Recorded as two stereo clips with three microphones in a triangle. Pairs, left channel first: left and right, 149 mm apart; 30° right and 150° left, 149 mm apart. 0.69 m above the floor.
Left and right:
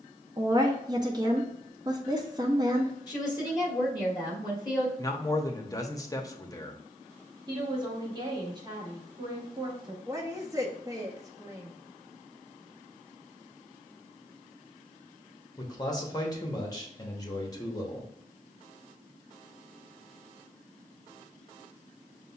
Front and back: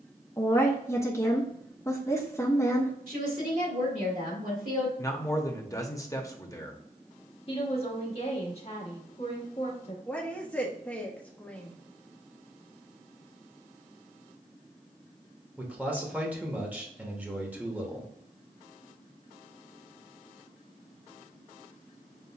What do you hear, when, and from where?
0.4 s a woman speaking: 75° right, 0.6 m
3.1 s a woman speaking: 150° left, 2 m
5.0 s a man speaking: 30° left, 0.7 m
7.5 s a woman speaking: 45° right, 1.4 m
10.1 s a woman speaking: 95° right, 1.0 m
15.6 s a man speaking: 85° left, 1.1 m